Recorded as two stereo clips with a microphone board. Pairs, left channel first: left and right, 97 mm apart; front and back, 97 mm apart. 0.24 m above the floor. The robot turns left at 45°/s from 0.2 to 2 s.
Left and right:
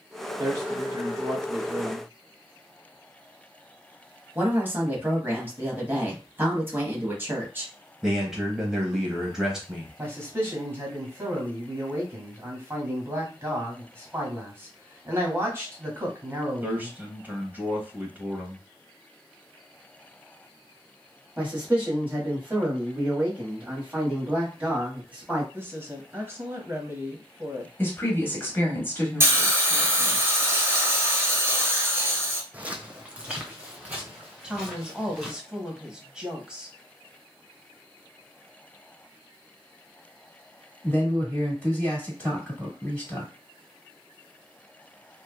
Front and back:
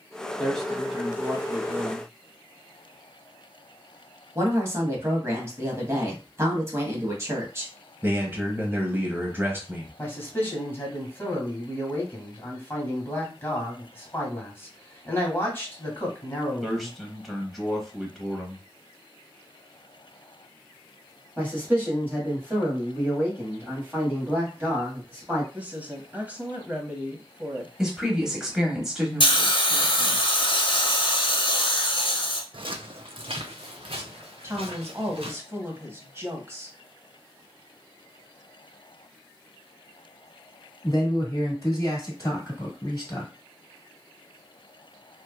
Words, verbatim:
One of our Sunday programs the other day found its way into a church. They entered and their leader addressed me. My suspicions had been thoroughly reawakened on finding Black Dog at the spyglass, and I watched the cook narrowly. Thurston turned joyfully toward him. My suspicions had been thoroughly reawakened on finding Black Dog at the spyglass. This is an excellent remedy for it. His previous experience stood him. Tom is always full of his junks. Then we'll hear enthusiastic talk about restock.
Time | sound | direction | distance
0.4 | a man speaking | 75° right | 1.2 m
4.3 | a woman speaking | 140° right | 1.2 m
8.0 | a man speaking | 165° right | 1.0 m
10.0 | a man speaking | 45° right | 1.6 m
16.6 | a man speaking | 90° right | 0.9 m
21.4 | a man speaking | 140° right | 1.7 m
25.5 | a woman speaking | 125° right | 1.0 m
27.8 | a woman speaking | 105° left | 1.1 m
29.2 | a hiss | 25° right | 0.8 m
32.5 | footsteps | 165° right | 0.6 m
34.4 | a woman speaking | 160° right | 1.0 m
40.8 | a man speaking | 15° left | 1.5 m